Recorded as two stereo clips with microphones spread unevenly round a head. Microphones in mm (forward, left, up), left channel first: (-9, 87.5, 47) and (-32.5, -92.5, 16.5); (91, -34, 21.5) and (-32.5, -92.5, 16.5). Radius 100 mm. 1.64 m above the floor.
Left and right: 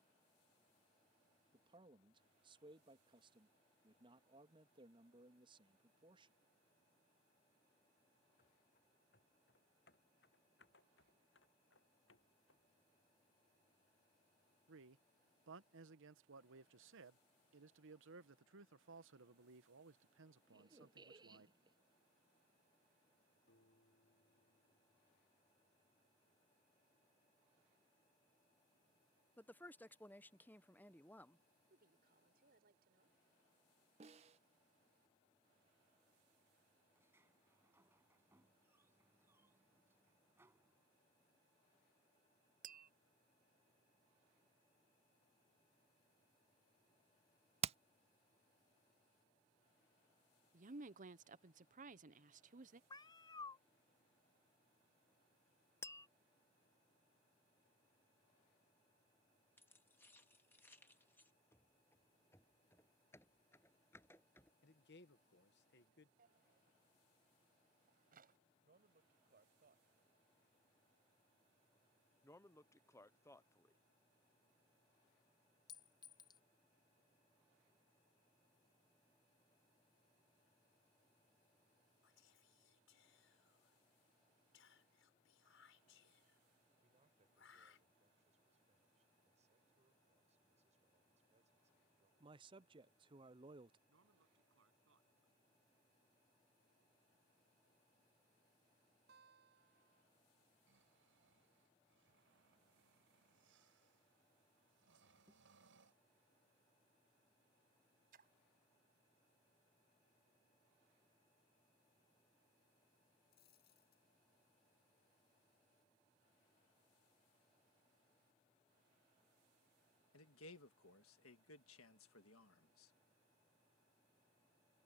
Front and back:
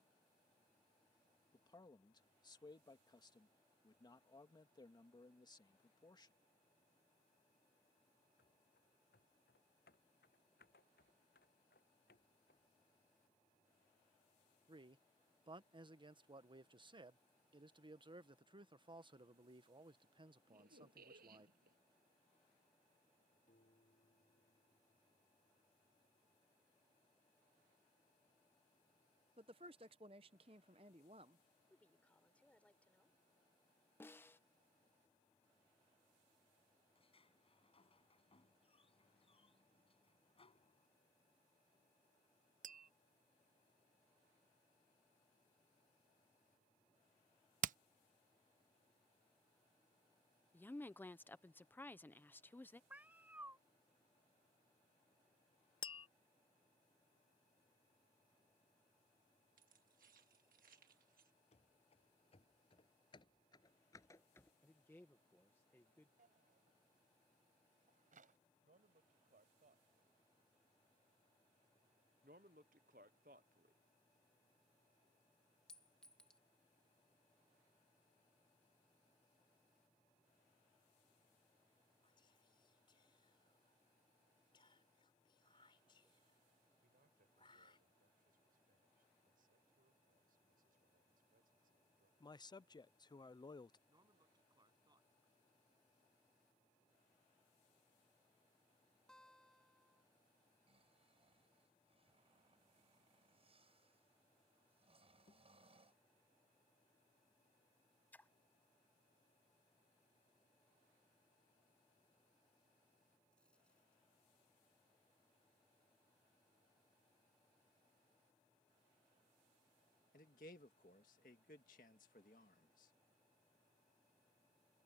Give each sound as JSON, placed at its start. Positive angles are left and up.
{"t": 1.5, "sound": "a man speaking", "azimuth_deg": -30}
{"t": 8.4, "sound": "running footsteps", "azimuth_deg": 40}
{"t": 14.7, "sound": "a man speaking", "azimuth_deg": -100}
{"t": 20.5, "sound": "a squeak", "azimuth_deg": -165}
{"t": 23.5, "sound": "a piano", "azimuth_deg": 65}
{"t": 29.4, "sound": "a woman speaking", "azimuth_deg": 155}
{"t": 31.7, "sound": "a woman speaking", "azimuth_deg": -55}
{"t": 34.0, "sound": "a snare drum", "azimuth_deg": -40}
{"t": 37.0, "sound": "a sliding door", "azimuth_deg": -20}
{"t": 42.6, "sound": "tapping", "azimuth_deg": -140}
{"t": 47.6, "sound": "hammering", "azimuth_deg": -155}
{"t": 50.5, "sound": "a woman speaking", "azimuth_deg": -50}
{"t": 52.9, "sound": "a cat meowing", "azimuth_deg": 125}
{"t": 55.8, "sound": "tapping", "azimuth_deg": 30}
{"t": 59.6, "sound": "keys jangling", "azimuth_deg": 160}
{"t": 61.5, "sound": "running footsteps", "azimuth_deg": 15}
{"t": 64.6, "sound": "a man speaking", "azimuth_deg": 105}
{"t": 66.2, "sound": "a drawer", "azimuth_deg": -140}
{"t": 68.6, "sound": "a man speaking", "azimuth_deg": -135}
{"t": 72.2, "sound": "a man speaking", "azimuth_deg": 155}
{"t": 75.7, "sound": "a clink", "azimuth_deg": 105}
{"t": 82.0, "sound": "whispering", "azimuth_deg": 95}
{"t": 86.8, "sound": "a man speaking", "azimuth_deg": -150}
{"t": 92.2, "sound": "a man speaking", "azimuth_deg": -35}
{"t": 93.9, "sound": "a man speaking", "azimuth_deg": -95}
{"t": 99.1, "sound": "a guitar", "azimuth_deg": -60}
{"t": 100.7, "sound": "snoring", "azimuth_deg": -115}
{"t": 105.3, "sound": "a thud", "azimuth_deg": -20}
{"t": 108.1, "sound": "a splash", "azimuth_deg": -50}
{"t": 113.3, "sound": "a dropped coin", "azimuth_deg": 110}
{"t": 120.1, "sound": "a man speaking", "azimuth_deg": 75}